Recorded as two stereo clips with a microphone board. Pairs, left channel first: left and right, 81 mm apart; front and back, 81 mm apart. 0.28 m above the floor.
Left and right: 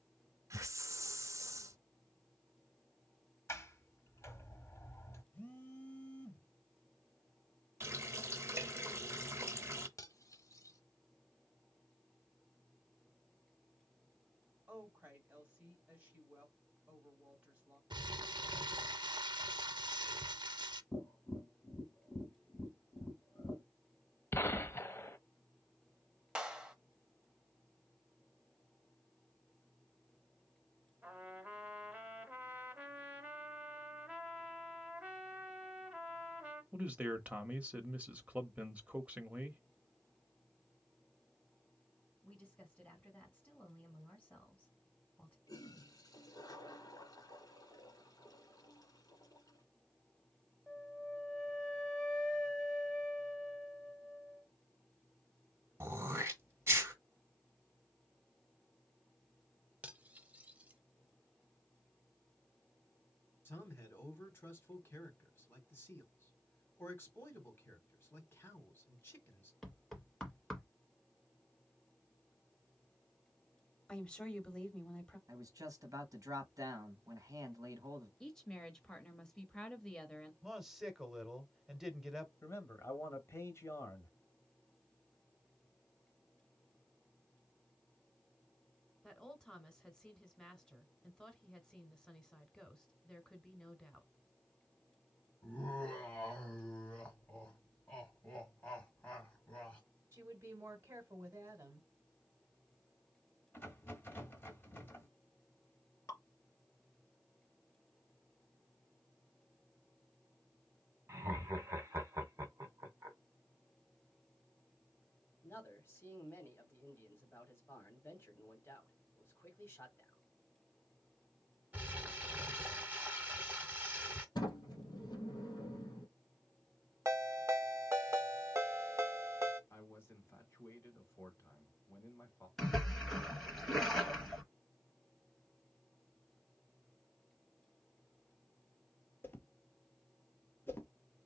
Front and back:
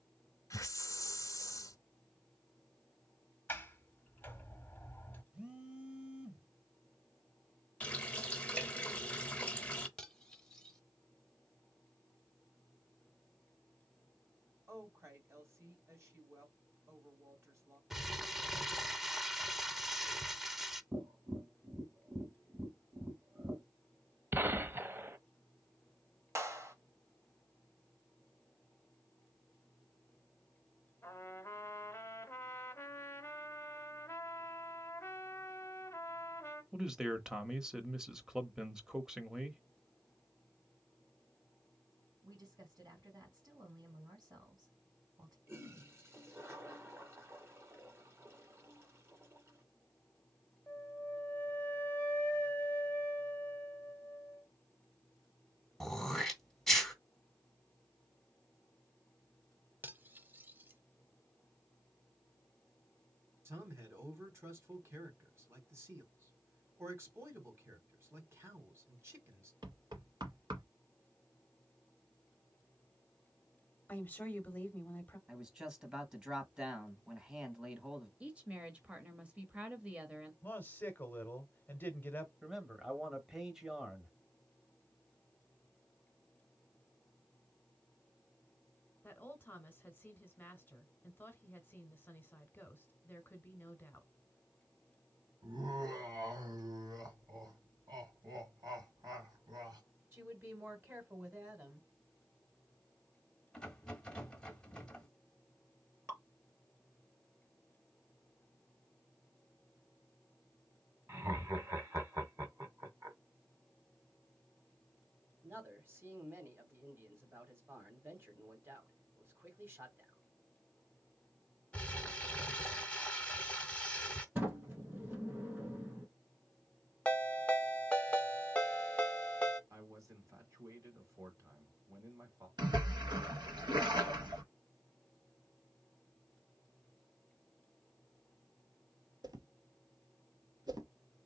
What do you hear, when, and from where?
0.5 s a hiss: 45° right, 0.6 m
3.5 s a sliding door: 55° left, 0.9 m
5.3 s a phone buzzing: 120° left, 0.9 m
7.8 s a running tap: 65° right, 0.8 m
10.0 s cutlery clinking: 80° left, 0.9 m
14.7 s a woman speaking: 150° right, 2 m
17.9 s crumpling: 95° right, 0.5 m
20.9 s tapping: 130° left, 3 m
24.3 s a gunshot: 130° left, 0.5 m
26.4 s a clap: 160° right, 1.0 m
31.0 s a trumpet: 30° right, 0.8 m
36.7 s a man speaking: 115° right, 0.9 m
42.2 s a woman speaking: 160° left, 3.5 m
45.5 s a toilet flushing: 125° left, 1.5 m
50.7 s a flute: 10° right, 1.6 m
55.8 s throat clearing: 85° right, 1.4 m
59.8 s cutlery clinking: 145° right, 0.7 m
63.5 s a man speaking: 140° left, 1.9 m
69.6 s knocking: 170° left, 2 m
73.9 s a woman speaking: 30° left, 1.2 m
75.3 s a man speaking: 105° right, 1.5 m
78.2 s a woman speaking: 150° left, 0.9 m
80.4 s a man speaking: 10° right, 1.2 m
82.4 s a man speaking: 100° left, 1.4 m
89.0 s a woman speaking: 15° left, 1.5 m
95.4 s laughter: 160° left, 3 m
100.1 s a woman speaking: 135° right, 2 m
103.5 s a rattle: 70° left, 1.2 m
106.1 s dripping: 135° left, 2.5 m
111.1 s laughter: 140° right, 1.8 m
115.4 s a man speaking: 135° left, 1.8 m
121.7 s crumpling: 50° right, 1.2 m
124.3 s a sliding door: 115° left, 2.5 m
127.0 s a ringtone: 65° right, 0.9 m
129.7 s a man speaking: 140° left, 2.5 m
132.6 s a splash: 175° left, 2.5 m
139.2 s a whoosh: 150° left, 0.8 m